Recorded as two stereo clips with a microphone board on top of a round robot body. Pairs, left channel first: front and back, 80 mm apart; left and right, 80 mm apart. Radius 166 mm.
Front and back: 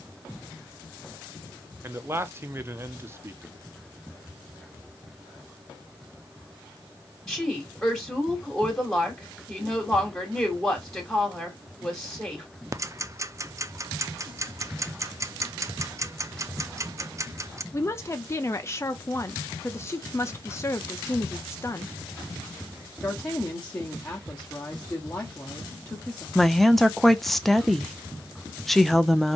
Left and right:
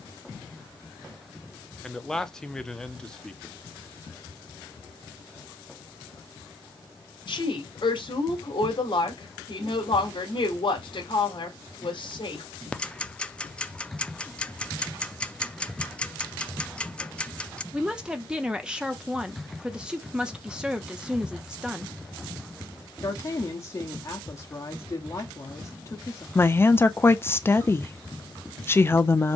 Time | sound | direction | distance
1.8 | a man speaking | 165° left | 0.9 m
7.3 | a woman speaking | 80° left | 2.0 m
12.7 | ticking | 160° left | 0.7 m
17.7 | a woman speaking | 20° right | 0.8 m
23.0 | a woman speaking | 65° left | 1.4 m
26.4 | a woman speaking | 85° left | 0.8 m